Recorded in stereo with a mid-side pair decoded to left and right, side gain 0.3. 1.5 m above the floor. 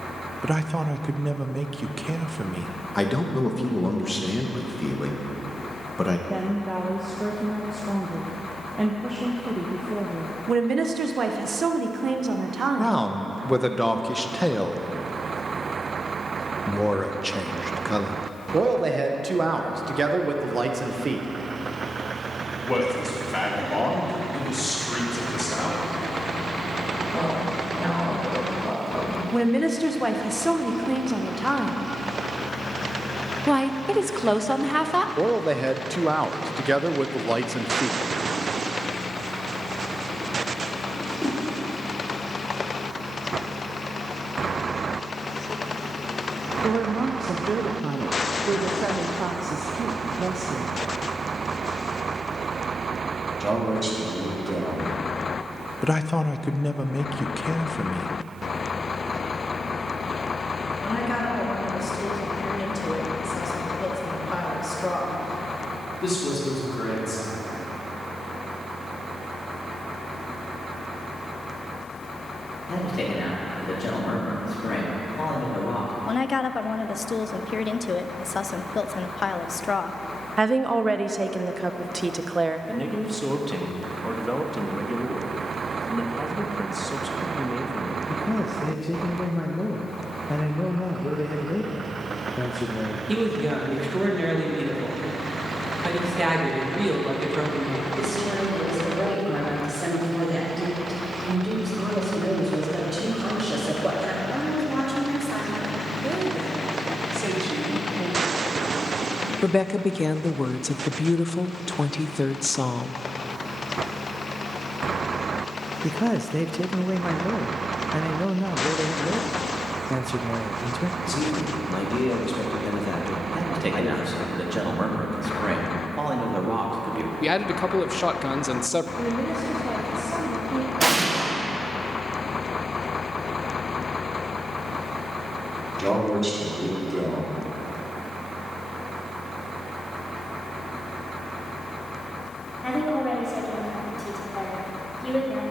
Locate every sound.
0.4 s a man speaking: 20° right, 0.9 m
3.0 s a man speaking: 25° left, 1.4 m
6.3 s a woman speaking: 15° right, 1.2 m
10.5 s a woman speaking: 65° right, 0.9 m
12.8 s a man speaking: 5° left, 1.0 m
18.5 s a man speaking: 50° right, 1.2 m
22.6 s a man speaking: 30° left, 3.5 m
27.1 s a woman speaking: 15° right, 3.5 m
29.3 s a woman speaking: straight ahead, 1.1 m
33.5 s a woman speaking: straight ahead, 0.8 m
35.2 s a man speaking: 20° right, 0.6 m
40.9 s a whoosh: 15° left, 2.5 m
46.6 s a woman speaking: 60° right, 0.8 m
53.4 s a man speaking: 35° right, 3.5 m
55.8 s a man speaking: 25° left, 0.8 m
60.8 s a woman speaking: 35° left, 3 m
66.0 s a man speaking: 60° left, 4.5 m
72.7 s a man speaking: 65° left, 4 m
76.0 s a woman speaking: 55° left, 0.6 m
80.4 s a woman speaking: 30° right, 0.8 m
82.7 s a man speaking: straight ahead, 1.7 m
88.1 s a man speaking: 25° left, 1.1 m
93.1 s a man speaking: 30° right, 2.5 m
98.0 s a woman speaking: 30° right, 4.5 m
104.3 s a woman speaking: straight ahead, 3.5 m
106.0 s a woman speaking: 45° right, 2.5 m
109.4 s a woman speaking: 35° left, 0.5 m
115.8 s a man speaking: 5° right, 0.5 m
121.0 s a man speaking: 65° left, 1.5 m
123.3 s a man speaking: 35° right, 2 m
127.2 s a man speaking: 30° left, 0.6 m
128.9 s a woman speaking: 25° right, 2.5 m
130.8 s an explosion: 35° right, 1.4 m
135.8 s a man speaking: 15° right, 3.5 m
142.6 s a woman speaking: 30° left, 3.5 m